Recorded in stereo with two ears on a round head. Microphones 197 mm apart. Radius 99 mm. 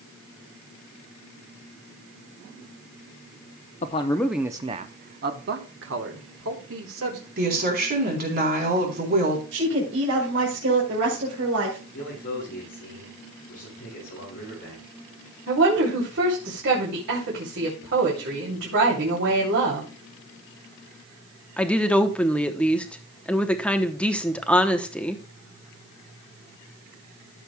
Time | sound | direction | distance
3.8 | a man speaking | 30° left (ahead or behind) | 0.7 m
7.4 | a woman speaking | 45° right (ahead or behind) | 4 m
9.5 | a woman speaking | 75° right (ahead or behind) | 4.5 m
11.9 | a man speaking | 40° left (ahead or behind) | 7.5 m
15.5 | a woman speaking | 60° right (ahead or behind) | 3 m
21.6 | a woman speaking | 5° left (ahead or behind) | 0.9 m